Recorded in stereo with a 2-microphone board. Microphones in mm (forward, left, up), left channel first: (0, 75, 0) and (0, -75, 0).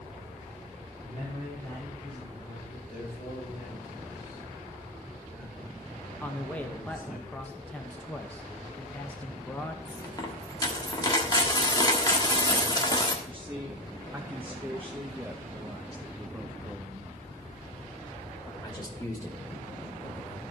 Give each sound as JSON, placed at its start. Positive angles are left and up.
{"t": 1.0, "sound": "a man speaking", "side_deg": 30, "distance_m": 4.5}
{"t": 2.9, "sound": "a man speaking", "side_deg": 75, "distance_m": 6.0}
{"t": 6.2, "sound": "a man speaking", "side_deg": 10, "distance_m": 0.9}
{"t": 9.8, "sound": "a dropped coin", "side_deg": 25, "distance_m": 1.3}
{"t": 13.2, "sound": "a man speaking", "side_deg": -10, "distance_m": 0.8}
{"t": 18.6, "sound": "a man speaking", "side_deg": 25, "distance_m": 2.5}